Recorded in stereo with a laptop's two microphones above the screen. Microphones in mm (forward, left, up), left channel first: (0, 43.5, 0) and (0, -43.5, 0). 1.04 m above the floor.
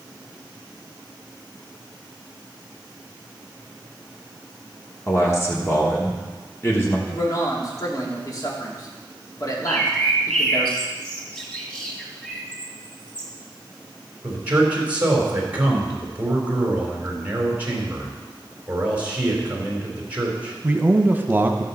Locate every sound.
5.1 s a man speaking: 35° left (ahead or behind), 1.3 m
7.1 s a man speaking: 45° left (ahead or behind), 3 m
9.7 s a bird: 10° left (ahead or behind), 1.8 m
14.2 s a man speaking: 15° right (ahead or behind), 3.5 m
20.6 s a man speaking: 25° right (ahead or behind), 0.9 m